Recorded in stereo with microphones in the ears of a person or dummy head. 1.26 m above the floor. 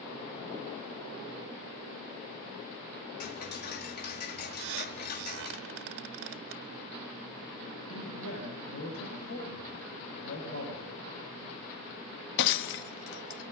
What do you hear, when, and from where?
3.2 s ticking: 50° left (ahead or behind), 1.7 m
4.6 s a squeak: 65° right (ahead or behind), 1.8 m
7.9 s a man speaking: 75° left (ahead or behind), 6.5 m
12.4 s breaking glass: 60° left (ahead or behind), 1.1 m